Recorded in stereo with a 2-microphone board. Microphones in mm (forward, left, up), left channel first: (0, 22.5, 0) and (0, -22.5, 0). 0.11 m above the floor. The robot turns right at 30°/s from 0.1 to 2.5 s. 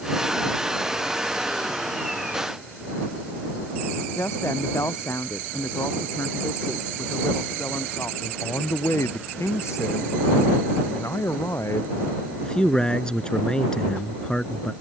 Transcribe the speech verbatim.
Just then, the bell sounded, and the girls returned to their seats with a little still unsalted. On the way, the king said, "When I arrive..." The few rags which remained to him, part but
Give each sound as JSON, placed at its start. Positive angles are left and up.
{"t": 4.2, "sound": "a woman speaking", "side_deg": 75}
{"t": 8.2, "sound": "a man speaking", "side_deg": 75}
{"t": 12.4, "sound": "a man speaking", "side_deg": 20}